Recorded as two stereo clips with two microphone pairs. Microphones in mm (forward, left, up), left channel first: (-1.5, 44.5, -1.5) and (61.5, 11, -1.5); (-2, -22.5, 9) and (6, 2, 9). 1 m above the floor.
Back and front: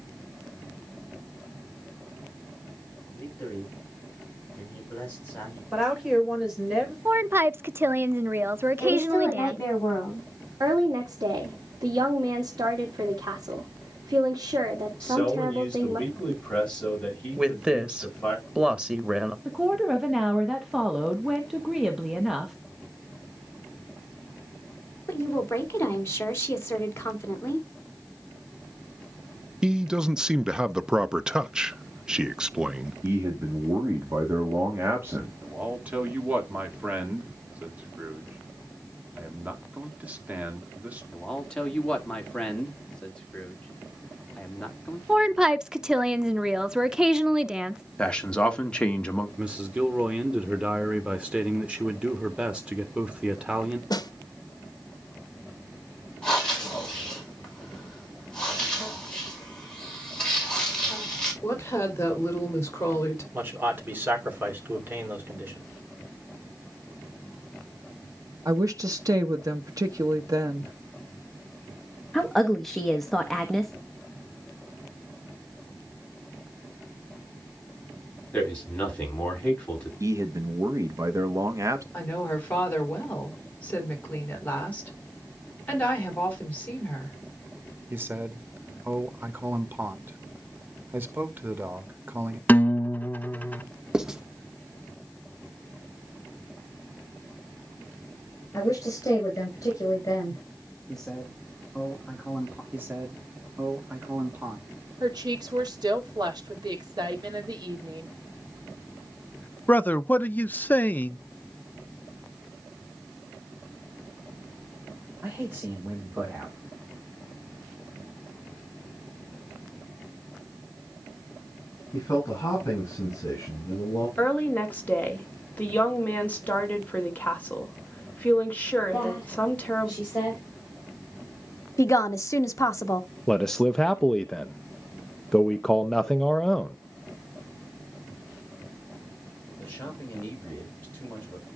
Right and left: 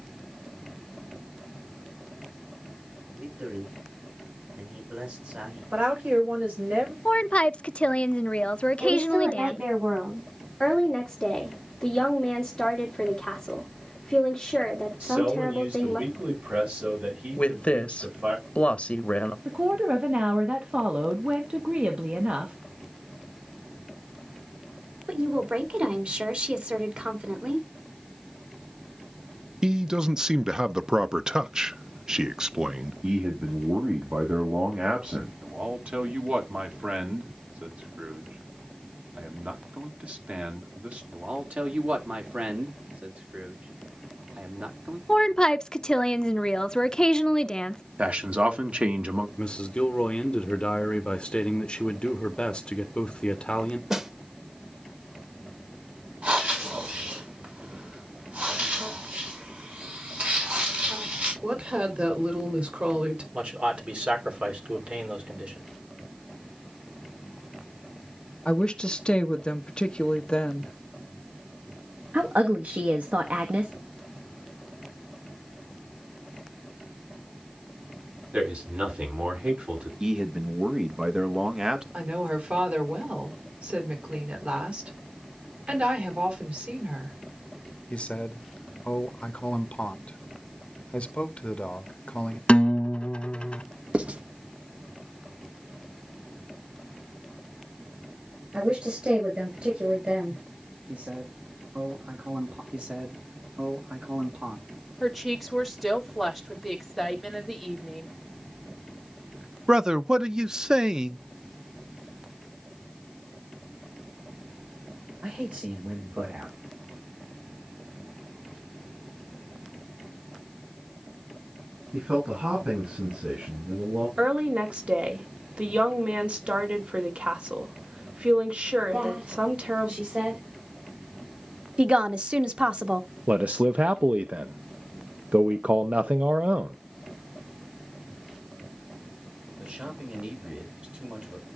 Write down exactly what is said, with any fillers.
Victory. But out here, one is never... Hornpipes, cotillions, and reels were occasionally danced. Their world. Early next day, the young man started for the castle, feeling sure that some so terrible thing must... weekly press so that he With this, Flossie ran up. The quarter of an hour that followed went agreeably enough. But you will break it, I am sure, she asserted confidently. He doesn't seem to have the proper touch, she explained. He had been worried by their long absence. Well, I'll tell you what, my friend, said Scrooge. I am not going to stand this. Well, I'll tell you what, my friend, said Scrooge. I am not going to... Hornpipes, cotillions, and reels were occasionally danced. Fashions often change among... Missus Gilroy ended her diary by stating that she would do her best to get both the Italian... What had that little Miss Crawley... Much ought to be sacrificed to obtain those conditions. I wish to stay with them, particularly then. How ugly she is, thought Agnes. There is nothing more hateful to... He had been worried by their long absence. I know her father well, said McLean at last. And I have often seen her. He said, oh, I call him Pont. I spoke to the dog, calling it... I wish to stay with them, particularly then. He said, oh, I call him Pont. He said, oh, I call him Pont. Her cheeks were still flushed with the excitement of the evening. Brother, what are you saying? I hate seeing women put out. He felt a hopping sensation in the lump. Early next day, the young man started for the castle, feeling sure that, that some terrible... She said, be gone as soon as possible. Let us live happily then, though we call nothing our own. The shopping inebriate is too much of a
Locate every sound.
3.1 s a man speaking: 90° left, 6.5 m
5.7 s a woman speaking: 55° left, 4 m
7.0 s a woman speaking: 75° right, 0.5 m
8.8 s a woman speaking: 100° left, 8.5 m
10.6 s a woman speaking: 40° right, 2 m
15.0 s a man speaking: 80° left, 6 m
17.4 s a woman speaking: 100° right, 1.0 m
19.4 s a woman speaking: 55° left, 1.1 m
25.1 s a woman speaking: 100° left, 2.5 m
29.6 s a man speaking: 40° left, 0.5 m
33.0 s a man speaking: 30° left, 1.9 m
35.4 s a man speaking: 40° left, 2.5 m
41.1 s a man speaking: 75° left, 2 m
45.1 s a woman speaking: 90° right, 0.7 m
48.0 s a man speaking: 75° left, 1.5 m
49.4 s a man speaking: 90° right, 1.0 m
53.9 s a snare drum: 135° left, 0.8 m
56.2 s breathing: 75° left, 5 m
61.4 s a woman speaking: 100° left, 3 m
63.3 s a man speaking: 35° left, 3 m
68.5 s a woman speaking: 55° right, 0.9 m
72.1 s a woman speaking: 65° left, 1.1 m
78.3 s a man speaking: 80° left, 7 m
80.0 s a man speaking: 10° left, 1.2 m
81.9 s a woman speaking: 85° left, 4.5 m
87.9 s a man speaking: 80° right, 1.2 m
92.5 s a guitar: 145° right, 0.8 m
93.9 s writing: 50° left, 1.0 m
98.5 s a woman speaking: 110° left, 5 m
100.9 s a man speaking: 70° left, 2 m
102.7 s a man speaking: 35° left, 1.9 m
105.0 s a woman speaking: 15° right, 2.5 m
109.7 s a man speaking: 100° left, 0.6 m
115.2 s a man speaking: 40° left, 3.5 m
121.9 s a man speaking: 105° left, 6 m
124.2 s a woman speaking: 85° left, 2 m
128.9 s a woman speaking: 80° left, 4.5 m
131.8 s a woman speaking: 105° left, 1.1 m
133.3 s a man speaking: 70° left, 0.5 m
139.6 s a man speaking: 90° left, 5 m